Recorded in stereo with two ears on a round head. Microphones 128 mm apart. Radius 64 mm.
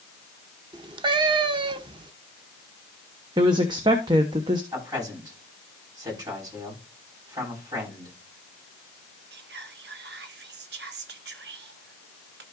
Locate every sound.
0.7 s a cat meowing: 35° right (ahead or behind), 0.7 m
3.4 s a woman speaking: 30° right (ahead or behind), 1.2 m
4.7 s a man speaking: 30° right (ahead or behind), 9 m
9.3 s whispering: 90° right, 1.4 m